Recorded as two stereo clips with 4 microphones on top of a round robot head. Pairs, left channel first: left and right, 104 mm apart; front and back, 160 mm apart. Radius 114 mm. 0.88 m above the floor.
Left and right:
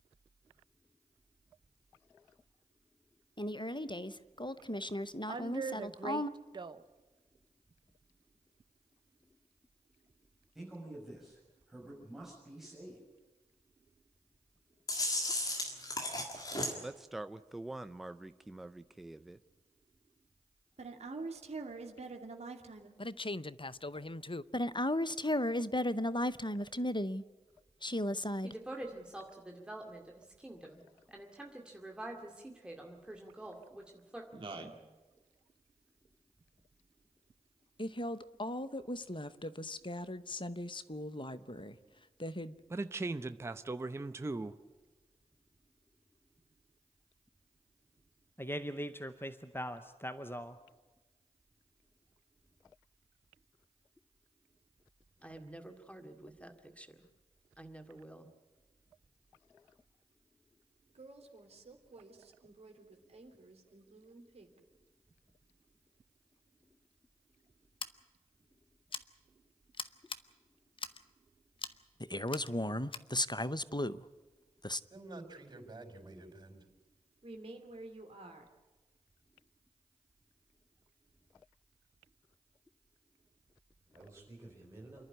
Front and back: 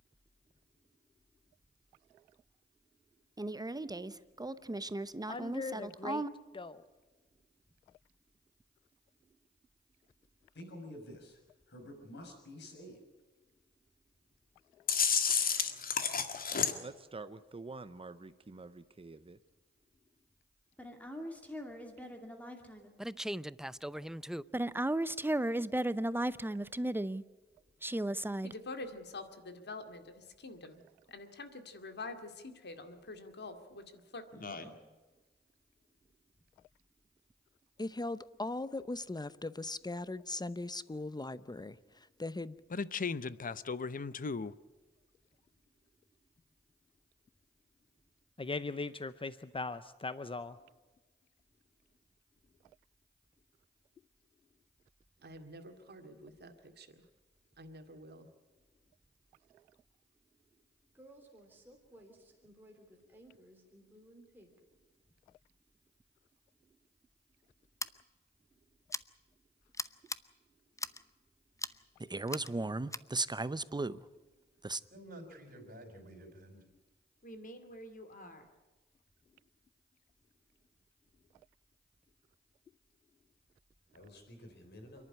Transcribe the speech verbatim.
In the early days, gold commissioners not Under only settled all... Dough. Think only of this. Herbert must be saved. Let's start with the one, Mavriky Mavrikeyevich. But an hour's terror is better than a lifetime of... But a change had passed over him, too. But an hour's terror is better than a lifetime of timidity. Sheila sighed. He devoted himself to the development of his kingdom and attempted to revive the sea trade on the Persian Gulf, which had flirted... Nine. It held all that was left of a scattered Sunday school library that had... But a change had passed over him, too. I gave you leave to replace the ballast, that was all. I have never parted with that picture. I never will. Girls wore silk waists embroidered with anchors in blue and pink. The air was warm, the sky was blue. The st- Do not treat her bad, you may depend. Remain where you are. I will speak of him in an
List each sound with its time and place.
3.4 s a woman speaking: 120° left, 1.0 m
5.3 s a woman speaking: 55° right, 0.9 m
10.6 s a man speaking: straight ahead, 6 m
14.9 s chewing: 30° left, 1.8 m
16.8 s a man speaking: 175° right, 0.7 m
20.8 s a woman speaking: 85° right, 2.5 m
23.0 s a man speaking: 95° left, 0.6 m
24.5 s a woman speaking: 105° left, 0.8 m
28.4 s a woman speaking: 5° right, 2 m
34.3 s a man speaking: 40° right, 2 m
37.8 s a woman speaking: 60° left, 0.8 m
42.7 s a man speaking: 25° right, 0.7 m
48.4 s a man speaking: 35° left, 0.7 m
55.2 s a woman speaking: 170° left, 2 m
61.0 s a woman speaking: 100° right, 3.5 m
67.8 s scissors: 70° left, 0.8 m
72.0 s a man speaking: 120° left, 0.8 m
74.9 s a man speaking: 135° right, 4.5 m
77.2 s a woman speaking: 45° right, 2.5 m
83.9 s a man speaking: 20° right, 5 m